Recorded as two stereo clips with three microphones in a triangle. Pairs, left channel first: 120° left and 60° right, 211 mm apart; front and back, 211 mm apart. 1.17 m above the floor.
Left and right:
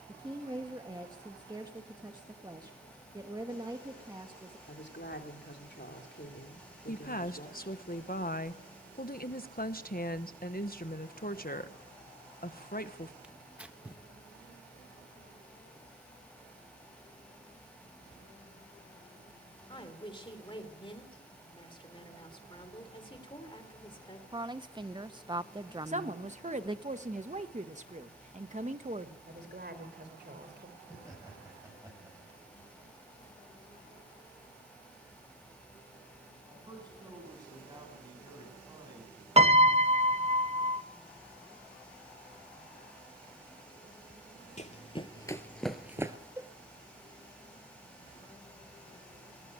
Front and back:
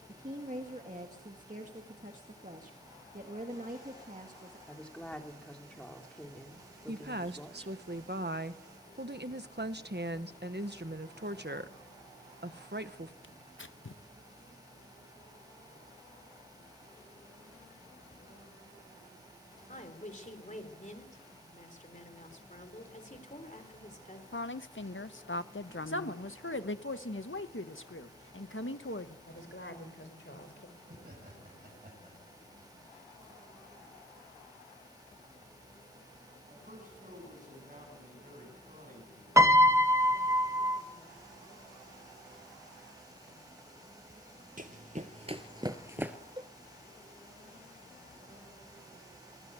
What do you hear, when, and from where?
0.1 s a woman speaking: 130° right, 1.7 m
4.7 s a woman speaking: 85° left, 2.5 m
6.9 s a woman speaking: 160° left, 1.1 m
13.2 s tearing paper: 25° left, 0.8 m
19.7 s a woman speaking: 55° left, 3 m
24.3 s a woman speaking: 5° left, 0.7 m
25.9 s a woman speaking: 10° right, 1.3 m
29.3 s a woman speaking: 25° right, 3.5 m
30.8 s laughter: 135° right, 6.5 m
36.5 s a man speaking: 130° right, 8 m
39.4 s a piano: 110° right, 0.9 m
44.6 s running footsteps: 155° left, 1.5 m; by 46.2 s 100° right, 1.2 m
46.4 s a cowbell: 130° right, 0.6 m